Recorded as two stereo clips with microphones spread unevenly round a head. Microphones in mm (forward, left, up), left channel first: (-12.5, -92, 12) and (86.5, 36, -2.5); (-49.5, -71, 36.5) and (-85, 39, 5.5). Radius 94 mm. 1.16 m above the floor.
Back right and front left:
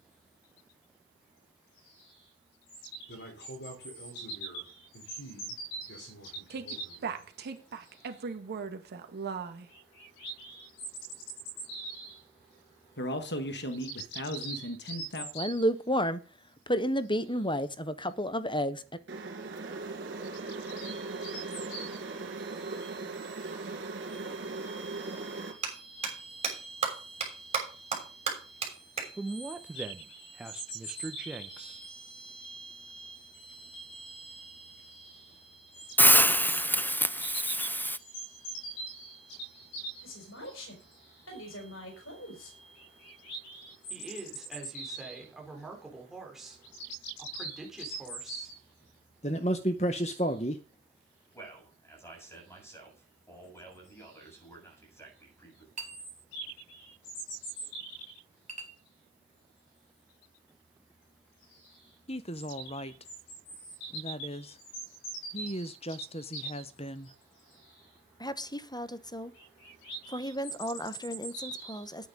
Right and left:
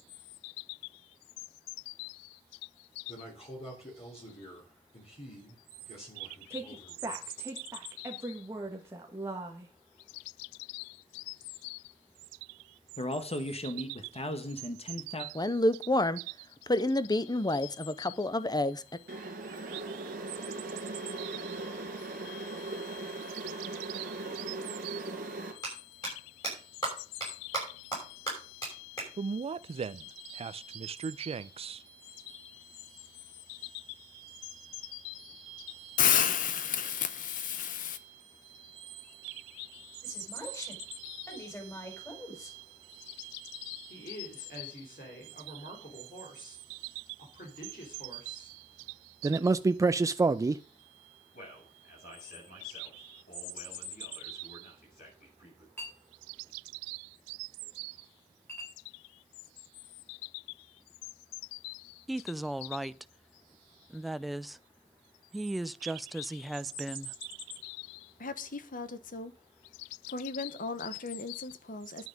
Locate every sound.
3.1 s a man speaking: 110° right, 4 m
6.5 s a woman speaking: 40° left, 1.8 m
13.0 s a man speaking: 110° right, 1.3 m
15.3 s a woman speaking: 115° right, 0.6 m
19.1 s boiling: 85° left, 2.5 m
25.6 s a clap: straight ahead, 6 m
29.2 s a man speaking: 135° left, 0.5 m
36.0 s a hiss: 45° right, 0.5 m
40.0 s a woman speaking: 135° right, 4.5 m
43.9 s a woman speaking: 35° right, 4 m
49.2 s a man speaking: 170° left, 0.5 m
51.3 s a man speaking: 55° right, 7.5 m
55.8 s a clink: 5° left, 3 m
62.1 s a woman speaking: straight behind, 0.6 m
68.2 s a woman speaking: 60° right, 0.8 m